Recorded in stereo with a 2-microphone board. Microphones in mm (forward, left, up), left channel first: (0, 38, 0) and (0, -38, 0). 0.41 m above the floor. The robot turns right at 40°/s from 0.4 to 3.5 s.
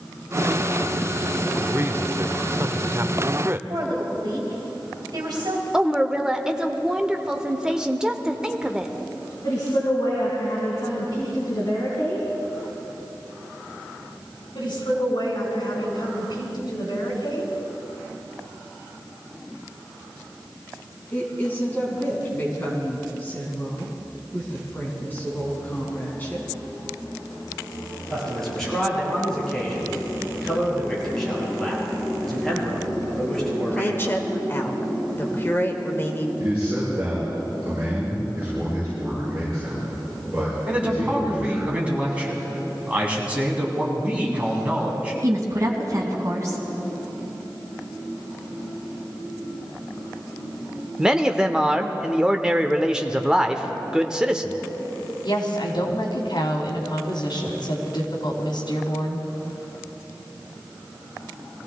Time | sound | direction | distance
1.4 | a man speaking | 135° right | 0.9 m
3.7 | a woman speaking | 60° right (ahead or behind) | 2.5 m
5.7 | a woman speaking | 10° right (ahead or behind) | 0.9 m
9.4 | a woman speaking | 55° left (ahead or behind) | 3.5 m
14.6 | a woman speaking | 75° left (ahead or behind) | 5 m
21.1 | a woman speaking | 20° left (ahead or behind) | 3.5 m
28.1 | a man speaking | 5° left (ahead or behind) | 7 m
33.7 | a woman speaking | 30° left (ahead or behind) | 1.5 m
36.4 | a man speaking | 25° right (ahead or behind) | 6.5 m
40.7 | a man speaking | 20° right (ahead or behind) | 3.5 m
45.2 | a woman speaking | 45° right (ahead or behind) | 3 m
51.0 | a man speaking | 10° right (ahead or behind) | 0.8 m
55.2 | a woman speaking | 70° left (ahead or behind) | 3 m